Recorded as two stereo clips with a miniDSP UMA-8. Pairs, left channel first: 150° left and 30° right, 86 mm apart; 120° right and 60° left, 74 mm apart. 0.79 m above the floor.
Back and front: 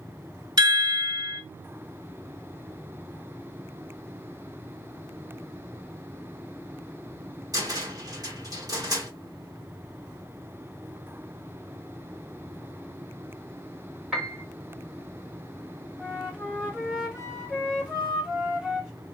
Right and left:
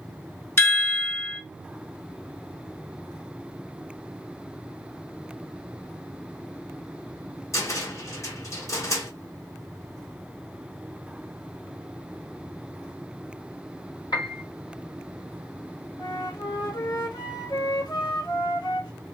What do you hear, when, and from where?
0.6 s a chime: 65° right, 1.7 m
7.5 s a cupboard door: 75° right, 1.2 m
14.1 s a piano: 115° right, 1.5 m
16.0 s a flute: 110° right, 1.3 m